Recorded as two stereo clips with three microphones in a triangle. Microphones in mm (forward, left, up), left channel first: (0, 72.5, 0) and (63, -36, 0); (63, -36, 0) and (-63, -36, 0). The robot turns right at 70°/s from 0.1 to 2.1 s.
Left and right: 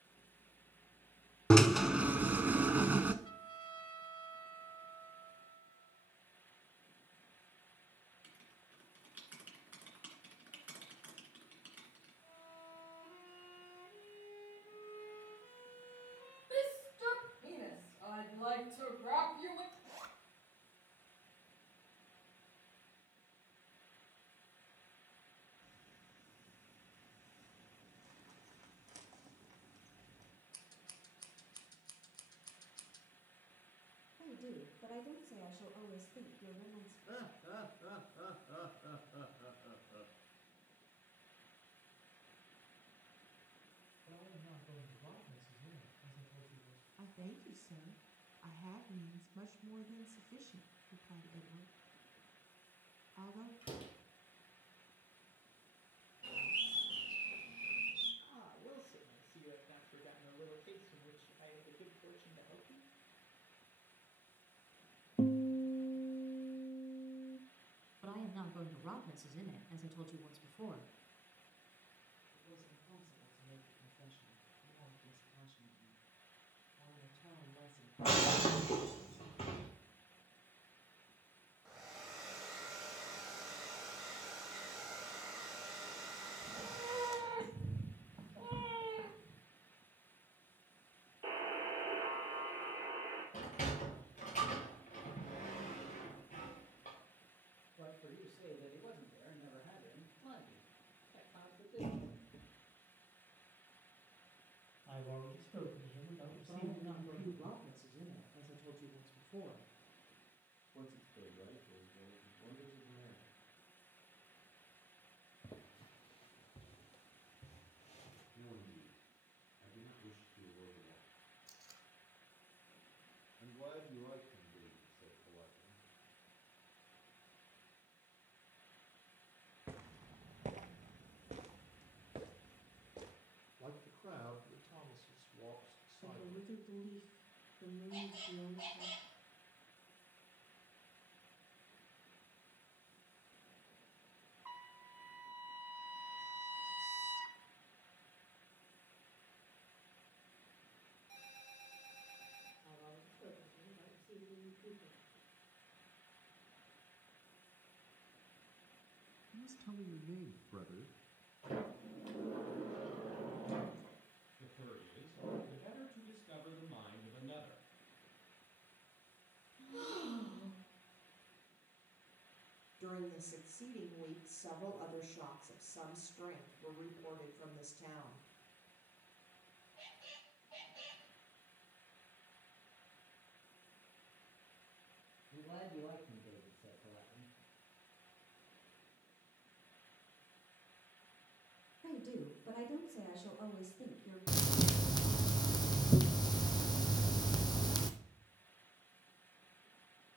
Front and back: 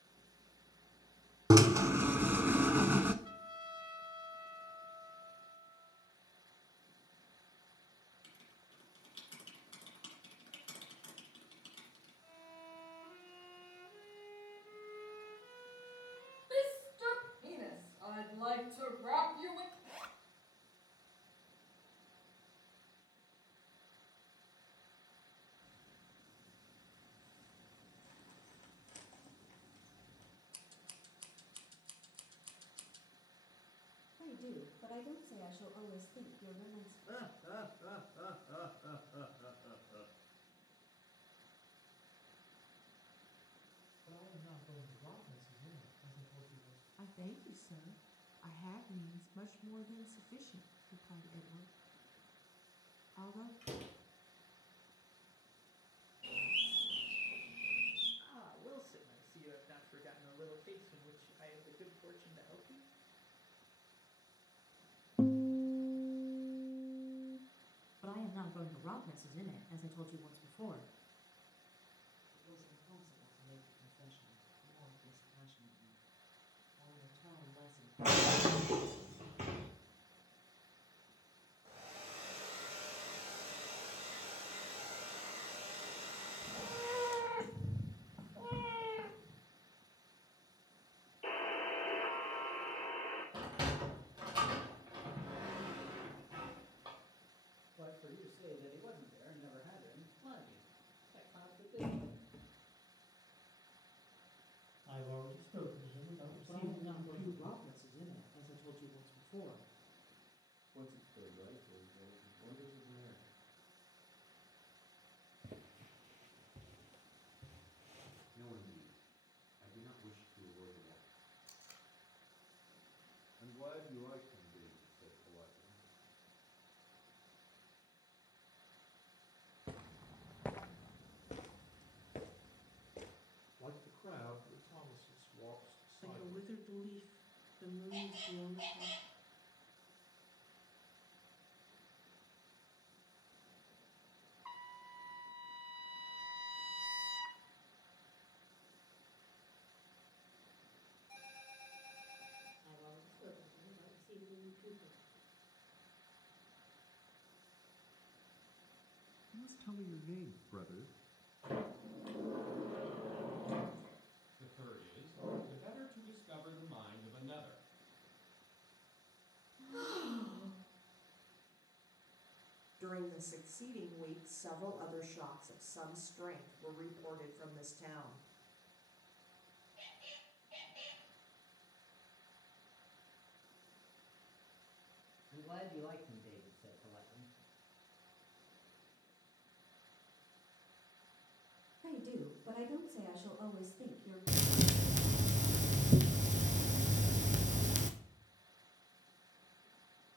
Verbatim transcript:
I'd like to wrap you with... I do, but I don't say I shall always think you're romantic. I thank you, sir. I have means much more than sufficient, replied Edward. Although... Ah, Wilson, I see you have not forgotten a little case in which I have the good fortune to help you. But I am not going to rob Missus Innet, as I told you once before. It was impossible to make the confession more dispassionately, or in a tone less important. But for you to say that he wasn't there and never had been, logic. That conflict is. I've already spoken to him about receiving not going to rob Missus Innet, as I told you once before. Once it's paid right, there's wonders of merit. No, indeed. I do not wish to avoid that. I'm glad you like him, David, said politely. Like the crowd, the Thomases walked silently. Like a withered leaf, the moon's blown apart. I've already spoken to you about receiving new people. You must tell me your name, brother. The third is, the better to discover the mind of another. During the succeeding week, several other shocks of some strength were reported from this town. I'm glad you liked him, David said politely. I do, but I don't say I shall always think you're...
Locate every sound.
1.5 s a drill: 165° right, 0.7 m; by 3.1 s 125° right, 0.7 m
3.2 s a trumpet: 150° left, 0.9 m
8.2 s writing: 10° left, 2.5 m
12.2 s a violin: 75° left, 3.5 m
16.5 s a shout: 135° left, 5 m
19.7 s a zipper: 105° right, 1.3 m
25.6 s crumpling: straight ahead, 2.5 m
30.5 s scissors: 160° left, 1.1 m
34.2 s a woman speaking: 50° left, 4 m
37.1 s laughter: 60° left, 1.9 m
44.1 s a woman speaking: 50° left, 5 m
47.0 s a woman speaking: 30° right, 1.3 m
53.6 s a door slam: 160° left, 2 m
56.2 s a bird: 175° left, 6 m
58.2 s a man speaking: 120° left, 2.5 m
65.2 s a guitar: 85° left, 0.8 m
68.0 s a woman speaking: 25° left, 1.6 m
72.3 s a woman speaking: 165° left, 4.5 m
78.0 s breaking glass: 155° left, 2.5 m
81.7 s a hair dryer: 145° right, 2.5 m
86.4 s a cat meowing: 115° right, 1.6 m
91.2 s a buzzer: straight ahead, 3.5 m
93.3 s a sliding door: 125° left, 3.5 m
97.8 s a man speaking: 150° left, 5 m
101.8 s a thud: 85° left, 3 m
104.9 s a woman speaking: 155° right, 3.5 m
106.5 s a woman speaking: 10° left, 3 m
110.7 s a man speaking: 175° left, 4.5 m
115.4 s footsteps: straight behind, 0.7 m; by 118.2 s 150° left, 2.5 m
118.3 s a man speaking: 115° left, 4 m
121.5 s tape being pulled: 115° right, 1.7 m
123.4 s a man speaking: 70° left, 4 m
129.7 s footsteps: 135° right, 1.2 m; by 133.1 s 5° right, 3.5 m
133.6 s a man speaking: 10° right, 2.5 m
136.0 s a woman speaking: 85° left, 1.8 m
137.9 s a squeak: 170° left, 6 m
144.4 s a trumpet: 115° right, 1.1 m
151.1 s a ringtone: 145° left, 3 m
152.6 s a woman speaking: 165° right, 4 m
159.3 s a man speaking: 45° right, 1.0 m
161.4 s a sliding door: 140° left, 5 m
164.4 s a man speaking: 135° left, 5 m
169.6 s a gasp: 125° left, 1.8 m
172.8 s a woman speaking: 115° left, 3 m
179.8 s a squeak: straight behind, 7 m
185.3 s a man speaking: 85° left, 3 m
191.8 s a woman speaking: 155° left, 4.5 m
194.3 s a thud: 175° left, 1.0 m